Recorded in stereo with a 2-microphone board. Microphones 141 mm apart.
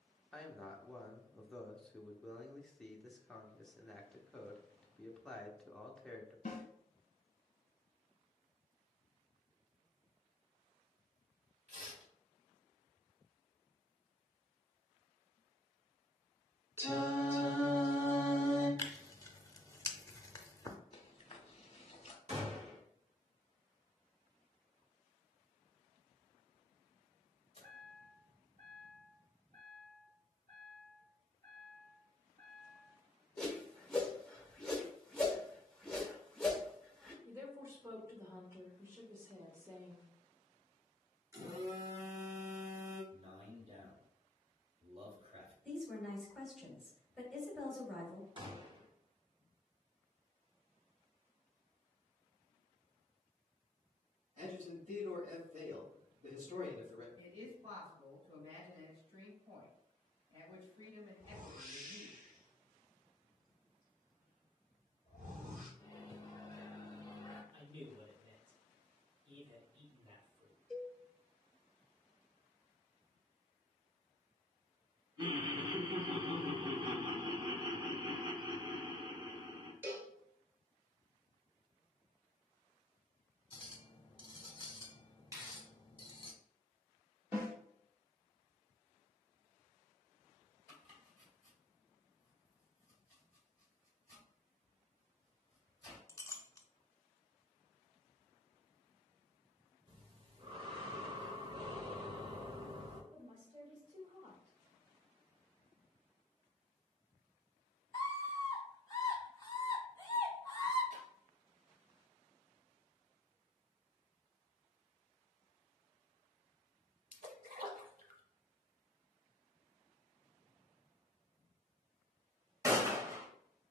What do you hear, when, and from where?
0.3 s a man speaking: 5° left (ahead or behind), 0.8 m
6.5 s a snare drum: 65° left (ahead or behind), 0.8 m
11.7 s tearing paper: 55° right (ahead or behind), 1.7 m
16.8 s singing: 15° right (ahead or behind), 1.3 m
18.8 s tearing paper: 25° left (ahead or behind), 0.5 m
20.9 s chewing: 45° left (ahead or behind), 0.9 m
22.3 s a gunshot: 50° right (ahead or behind), 1.6 m
27.6 s a chime: 60° right (ahead or behind), 1.6 m
33.4 s a whoosh: 5° left (ahead or behind), 0.8 m
37.2 s a woman speaking: 20° right (ahead or behind), 1.4 m
41.3 s a phone buzzing: 25° right (ahead or behind), 1.1 m
43.1 s a man speaking: 45° right (ahead or behind), 1.6 m
45.6 s a woman speaking: 5° right (ahead or behind), 1.7 m
48.4 s a gunshot: 35° right (ahead or behind), 0.8 m
54.4 s a man speaking: 70° right (ahead or behind), 1.9 m
57.2 s a man speaking: 45° right (ahead or behind), 2 m
61.2 s a whoosh: 85° right, 2 m
65.8 s a microwave: 25° left (ahead or behind), 0.7 m
67.5 s a man speaking: 35° right (ahead or behind), 1.4 m
70.7 s a cowbell: 5° left (ahead or behind), 0.8 m
75.2 s laughter: 30° right (ahead or behind), 0.9 m
79.8 s a cowbell: 15° right (ahead or behind), 1.5 m
83.5 s a clink: 35° left (ahead or behind), 0.9 m
85.3 s a finger snap: 25° right (ahead or behind), 0.8 m
87.3 s a snare drum: 15° right (ahead or behind), 1.4 m
90.7 s chopping: 25° left (ahead or behind), 1.8 m
96.1 s a clink: 20° left (ahead or behind), 0.5 m
99.9 s breathing: 40° right (ahead or behind), 1.0 m
103.1 s a woman speaking: 60° right (ahead or behind), 2.5 m
107.9 s a scream: 25° left (ahead or behind), 1.0 m
110.9 s tapping: 60° right (ahead or behind), 1.9 m
117.1 s a splash: 75° right (ahead or behind), 0.7 m
122.6 s a gunshot: 25° right (ahead or behind), 0.9 m